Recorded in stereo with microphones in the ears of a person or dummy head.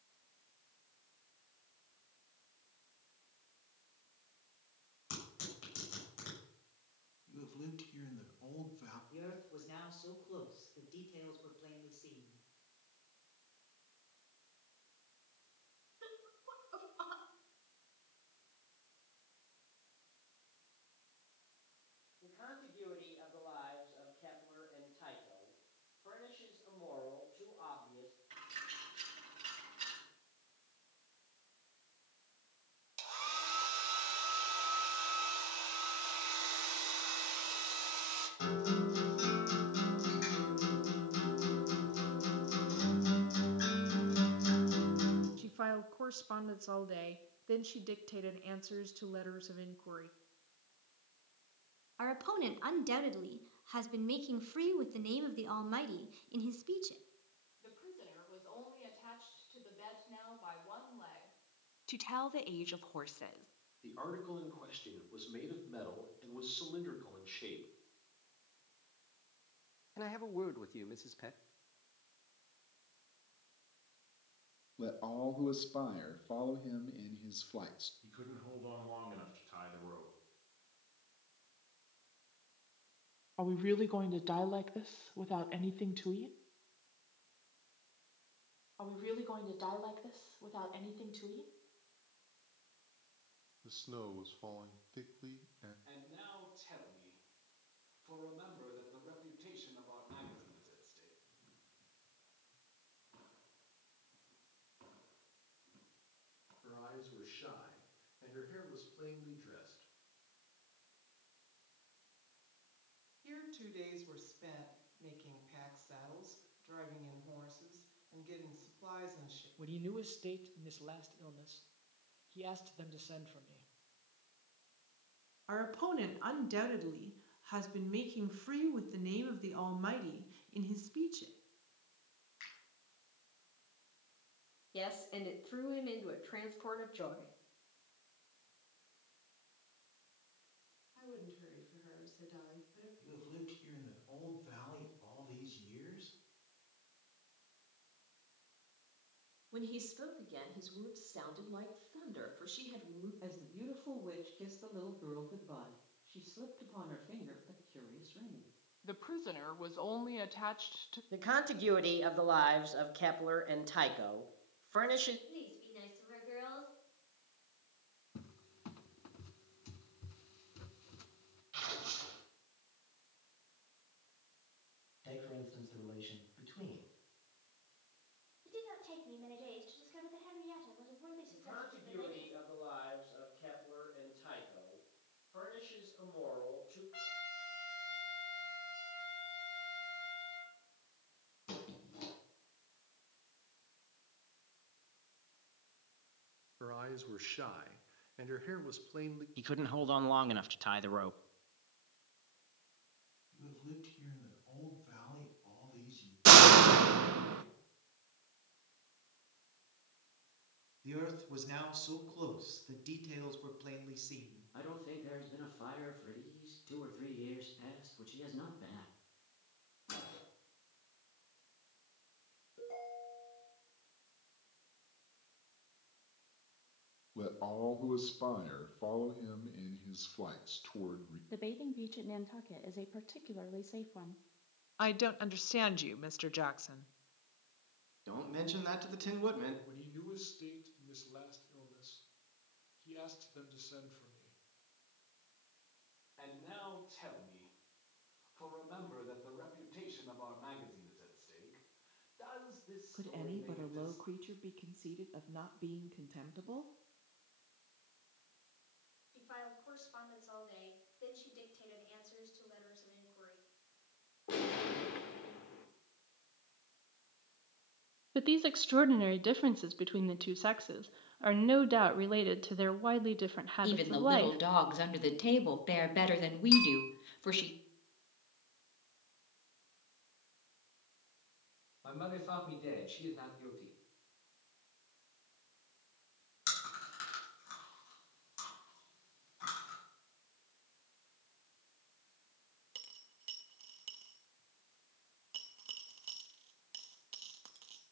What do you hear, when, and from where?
5.1 s tearing paper: 70° left (ahead or behind), 7 m
7.3 s a man speaking: 75° left (ahead or behind), 3 m
9.1 s a man speaking: 70° left (ahead or behind), 4 m
16.0 s laughter: 75° right (ahead or behind), 4 m
22.2 s a man speaking: 40° left (ahead or behind), 3.5 m
28.3 s a dropped coin: 35° right (ahead or behind), 7 m
33.0 s a hair dryer: 85° right, 2.5 m
38.4 s a guitar: 70° left (ahead or behind), 7.5 m
45.4 s a woman speaking: 65° right (ahead or behind), 0.6 m
52.0 s a woman speaking: 80° right, 1.0 m
57.6 s a woman speaking: 40° left (ahead or behind), 4.5 m
61.9 s a woman speaking: 75° left (ahead or behind), 0.8 m
63.8 s a man speaking: 5° left (ahead or behind), 4 m
70.0 s a man speaking: 15° left (ahead or behind), 0.6 m
74.8 s a man speaking: 25° left (ahead or behind), 1.5 m
78.0 s a man speaking: 60° right (ahead or behind), 3 m
83.4 s a woman speaking: 5° left (ahead or behind), 0.8 m
88.8 s a woman speaking: 25° left (ahead or behind), 2.5 m
93.6 s a man speaking: 15° right (ahead or behind), 0.7 m
95.8 s a man speaking: 30° right (ahead or behind), 4 m
100.1 s a thud: 50° right (ahead or behind), 4 m
106.6 s a man speaking: 90° left, 7 m
113.2 s a woman speaking: 50° right (ahead or behind), 4 m
119.6 s a man speaking: 30° right (ahead or behind), 1.1 m
125.5 s a woman speaking: 60° right (ahead or behind), 1.2 m
132.4 s a finger snap: 65° left (ahead or behind), 7.5 m
134.7 s a woman speaking: 25° left (ahead or behind), 2.5 m
140.9 s a woman speaking: 85° left, 9 m
143.0 s a man speaking: 45° left (ahead or behind), 7 m
149.5 s a woman speaking: 55° right (ahead or behind), 3 m
153.2 s a woman speaking: 10° right (ahead or behind), 2.5 m
158.8 s a woman speaking: 20° left (ahead or behind), 0.7 m
161.1 s a man speaking: 60° right (ahead or behind), 1.1 m
165.3 s a woman speaking: 75° left (ahead or behind), 7 m
168.2 s a cupboard door: 80° left, 1.1 m
171.5 s tearing paper: 70° right (ahead or behind), 3.5 m
175.0 s a man speaking: 30° left (ahead or behind), 6.5 m
178.4 s a woman speaking: 5° right (ahead or behind), 4.5 m
181.3 s a man speaking: 85° left, 7 m
186.9 s a trumpet: 65° left (ahead or behind), 7 m
191.5 s a squeak: 50° left (ahead or behind), 5.5 m
196.6 s a man speaking: 50° right (ahead or behind), 0.9 m
199.4 s a man speaking: 70° right (ahead or behind), 0.5 m
203.3 s a man speaking: 80° left, 6.5 m
206.2 s a door slam: 80° right, 0.8 m
210.8 s a man speaking: 70° right (ahead or behind), 4 m
214.5 s a man speaking: 70° left (ahead or behind), 2.5 m
219.9 s a microwave: 85° left, 8.5 m
222.6 s a ringtone: 80° left, 8 m
227.2 s a man speaking: 35° left (ahead or behind), 1.7 m
231.3 s a woman speaking: 15° left (ahead or behind), 1.1 m
234.8 s a woman speaking: 90° left, 0.5 m
238.1 s a man speaking: 80° right, 2.5 m
239.6 s a man speaking: 85° left, 3 m
246.2 s a man speaking: 15° left (ahead or behind), 4 m
252.9 s a woman speaking: 35° right (ahead or behind), 0.7 m
259.1 s a woman speaking: 80° left, 6 m
264.3 s an explosion: 45° left (ahead or behind), 1.2 m
268.1 s a woman speaking: 25° right (ahead or behind), 0.5 m
273.6 s a woman speaking: 50° left (ahead or behind), 1.9 m
276.5 s a bell: 85° left, 4.5 m
281.8 s a man speaking: 55° left (ahead or behind), 6 m
286.5 s chewing: 80° left, 8 m
292.8 s a dropped coin: 40° right (ahead or behind), 0.9 m